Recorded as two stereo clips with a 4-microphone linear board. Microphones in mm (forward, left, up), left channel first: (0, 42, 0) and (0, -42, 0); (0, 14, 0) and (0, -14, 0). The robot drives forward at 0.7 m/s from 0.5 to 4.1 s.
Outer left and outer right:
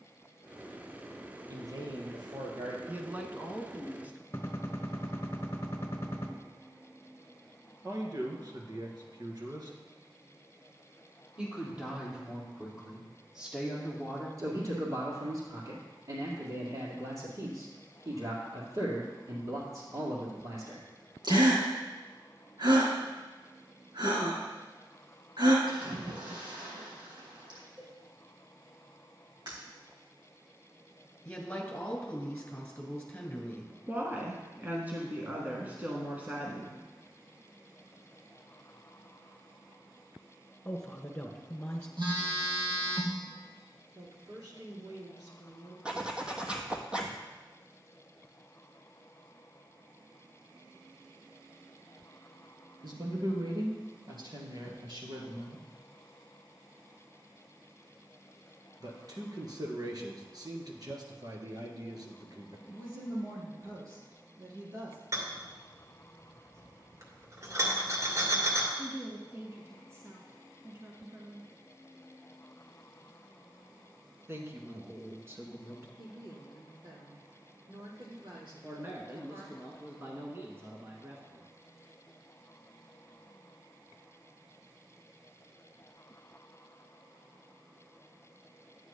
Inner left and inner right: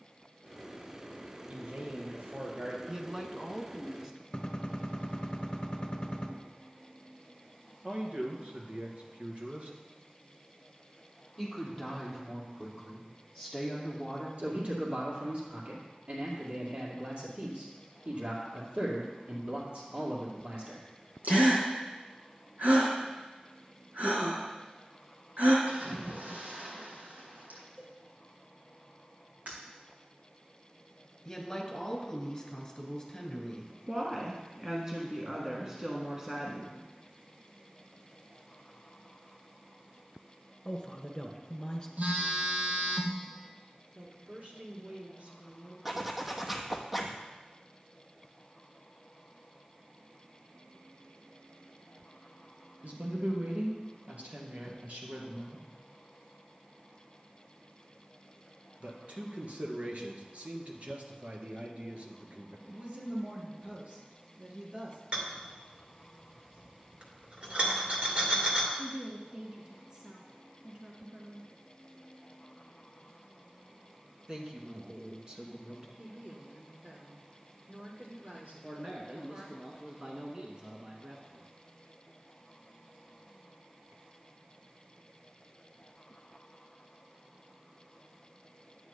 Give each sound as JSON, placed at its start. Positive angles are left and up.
{"t": 1.5, "sound": "a man speaking", "side_deg": -50, "distance_m": 2.5}
{"t": 2.9, "sound": "a man speaking", "side_deg": -20, "distance_m": 1.1}
{"t": 4.3, "sound": "a gunshot", "side_deg": 30, "distance_m": 1.1}
{"t": 7.8, "sound": "a man speaking", "side_deg": -50, "distance_m": 2.0}
{"t": 11.4, "sound": "a woman speaking", "side_deg": -10, "distance_m": 3.5}
{"t": 14.4, "sound": "a man speaking", "side_deg": -55, "distance_m": 2.0}
{"t": 21.2, "sound": "a gasp", "side_deg": -70, "distance_m": 3.5}
{"t": 25.7, "sound": "a splash", "side_deg": -75, "distance_m": 4.0}
{"t": 27.8, "sound": "a cowbell", "side_deg": -30, "distance_m": 4.5}
{"t": 29.5, "sound": "breaking glass", "side_deg": -55, "distance_m": 4.0}
{"t": 31.2, "sound": "a man speaking", "side_deg": 15, "distance_m": 2.5}
{"t": 33.9, "sound": "a woman speaking", "side_deg": -20, "distance_m": 1.4}
{"t": 40.6, "sound": "a man speaking", "side_deg": 20, "distance_m": 1.2}
{"t": 42.0, "sound": "a phone buzzing", "side_deg": -60, "distance_m": 2.5}
{"t": 44.0, "sound": "a woman speaking", "side_deg": -50, "distance_m": 2.5}
{"t": 45.9, "sound": "a zipper", "side_deg": -10, "distance_m": 1.2}
{"t": 52.8, "sound": "a woman speaking", "side_deg": -60, "distance_m": 3.0}
{"t": 58.8, "sound": "a man speaking", "side_deg": -50, "distance_m": 1.9}
{"t": 62.7, "sound": "a woman speaking", "side_deg": -45, "distance_m": 3.0}
{"t": 65.1, "sound": "a rattle", "side_deg": -40, "distance_m": 2.5}
{"t": 68.8, "sound": "a woman speaking", "side_deg": -35, "distance_m": 1.8}
{"t": 74.3, "sound": "a woman speaking", "side_deg": -30, "distance_m": 1.5}
{"t": 76.0, "sound": "a woman speaking", "side_deg": -75, "distance_m": 4.5}
{"t": 78.6, "sound": "a man speaking", "side_deg": -30, "distance_m": 1.3}